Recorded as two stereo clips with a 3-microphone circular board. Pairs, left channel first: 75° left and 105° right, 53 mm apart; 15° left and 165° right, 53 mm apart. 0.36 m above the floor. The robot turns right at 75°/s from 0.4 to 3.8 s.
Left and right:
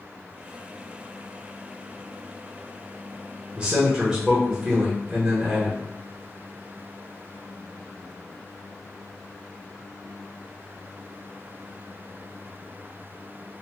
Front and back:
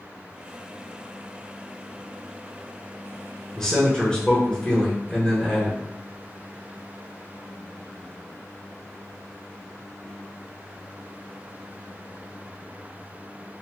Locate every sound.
3.5 s a man speaking: 55° right, 1.2 m; by 5.8 s 35° right, 1.2 m